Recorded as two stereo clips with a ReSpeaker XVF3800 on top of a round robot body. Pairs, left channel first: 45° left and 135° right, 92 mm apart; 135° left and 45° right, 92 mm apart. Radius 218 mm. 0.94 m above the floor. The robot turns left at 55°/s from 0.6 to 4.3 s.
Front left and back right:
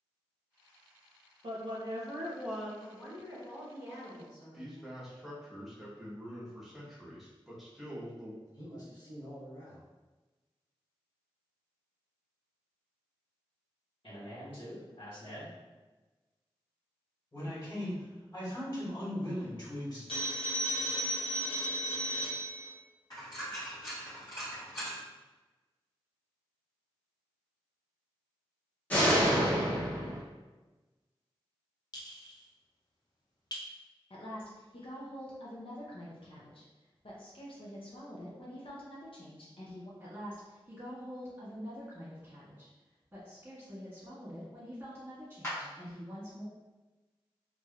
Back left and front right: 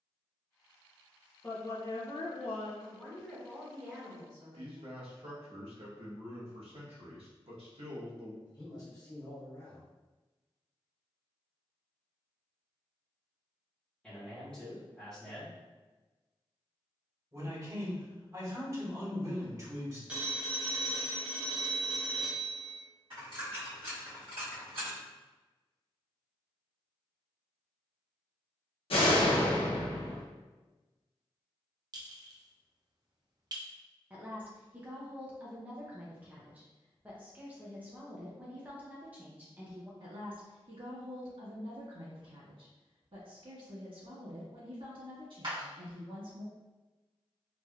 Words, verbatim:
But whatever it was, I wonder if all the animals are These vast structures have been ruined for centuries, but still the He must have seen all around. And a man, too? asked Ned. When I came, I found him unwilling to exert. At last he got hold of another kind of cabbage, but scarcely had swallowed it when he felt another change, and he at last he got hold of another kind of cabbage, but scarcely had swallowed it when he felt another change, and he once more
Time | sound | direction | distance
1.4 | a woman speaking | 160° right | 0.8 m
2.8 | a woman speaking | 80° left | 1.9 m
4.5 | a man speaking | 50° right | 1.1 m
8.5 | a man speaking | 90° left | 1.6 m
14.0 | a man speaking | 55° left | 1.2 m
17.3 | a man speaking | 5° left | 1.9 m
20.1 | a phone ringing | 30° left | 0.6 m
23.1 | a dropped coin | 5° right | 1.4 m
28.9 | a door slam | 120° left | 0.8 m
31.9 | a clink | straight ahead | 0.6 m
34.1 | a woman speaking | 30° left | 0.7 m
40.0 | a woman speaking | 70° right | 1.4 m
45.4 | a clap | 15° right | 1.4 m